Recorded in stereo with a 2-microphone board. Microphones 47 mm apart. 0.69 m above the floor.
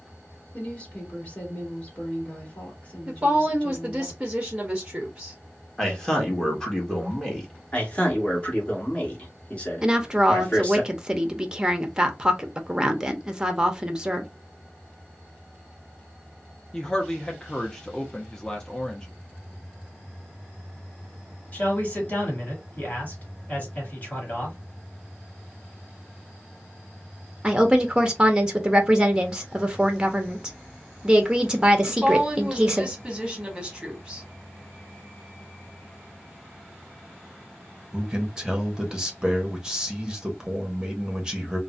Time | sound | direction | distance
0.5 | a woman speaking | 30° left (ahead or behind) | 1.4 m
3.1 | a woman speaking | 20° right (ahead or behind) | 0.6 m
5.8 | a man speaking | 15° left (ahead or behind) | 1.2 m
7.7 | a man speaking | 30° left (ahead or behind) | 1.4 m
9.8 | a woman speaking | 15° right (ahead or behind) | 0.6 m
16.7 | a man speaking | 15° left (ahead or behind) | 0.5 m
21.5 | a man speaking | 35° left (ahead or behind) | 1.7 m
27.4 | a woman speaking | 15° right (ahead or behind) | 0.6 m
31.9 | a woman speaking | 15° right (ahead or behind) | 1.3 m
37.9 | a man speaking | 15° right (ahead or behind) | 0.9 m